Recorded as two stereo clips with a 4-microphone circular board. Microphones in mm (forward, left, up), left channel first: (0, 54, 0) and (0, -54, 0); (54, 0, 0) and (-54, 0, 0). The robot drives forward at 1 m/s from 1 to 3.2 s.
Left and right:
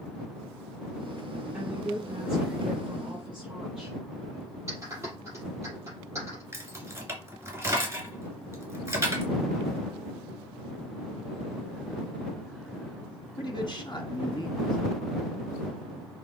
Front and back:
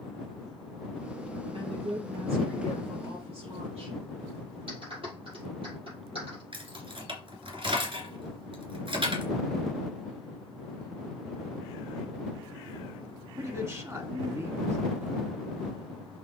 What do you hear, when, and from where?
1.5 s a woman speaking: 160° right, 4 m; by 4.0 s 165° right, 5.5 m
4.7 s a clap: 150° right, 6 m
6.5 s keys jangling: 150° right, 2.5 m
13.4 s a man speaking: 120° left, 2 m